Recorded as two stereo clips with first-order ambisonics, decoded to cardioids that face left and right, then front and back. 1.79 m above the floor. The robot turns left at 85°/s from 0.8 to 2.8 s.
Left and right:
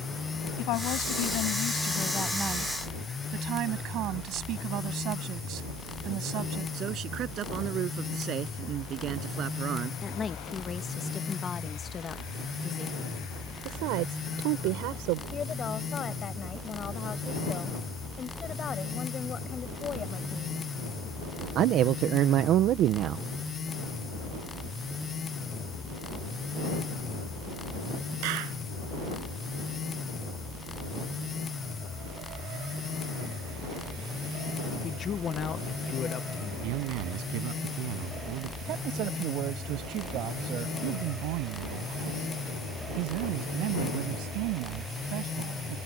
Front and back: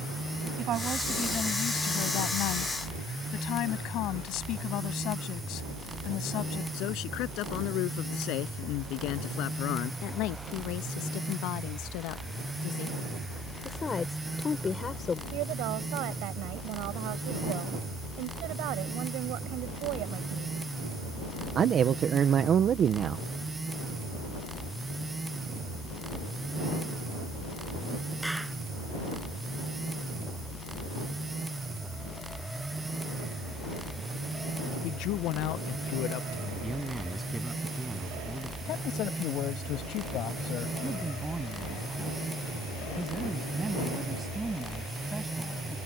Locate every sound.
0.6 s a woman speaking: 125° left; by 6.6 s 45° right
6.7 s a man speaking: 35° right
10.0 s a woman speaking: 20° left
13.7 s a woman speaking: 70° right
15.3 s a woman speaking: 155° left
21.6 s a man speaking: 125° right
28.2 s a clap: 95° right
34.8 s a man speaking: 30° left
36.6 s a man speaking: 95° right
38.6 s a man speaking: 45° right
40.8 s a man speaking: 100° right